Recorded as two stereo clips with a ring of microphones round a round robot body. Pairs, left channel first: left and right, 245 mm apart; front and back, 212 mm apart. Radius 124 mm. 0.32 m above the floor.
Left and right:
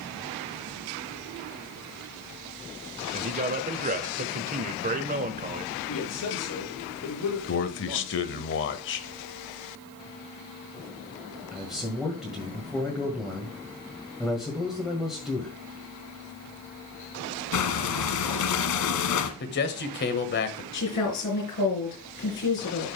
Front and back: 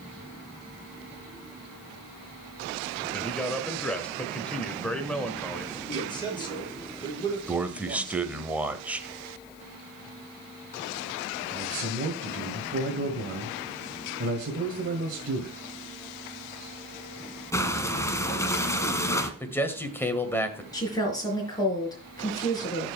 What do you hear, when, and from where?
3.1 s a man speaking: 80° right, 0.9 m
5.9 s a man speaking: 70° left, 6 m
7.5 s a man speaking: 100° left, 1.2 m
11.5 s a man speaking: straight behind, 1.8 m
17.5 s breathing: 75° left, 1.4 m
19.4 s a man speaking: 75° left, 1.7 m
20.7 s a woman speaking: 70° left, 4 m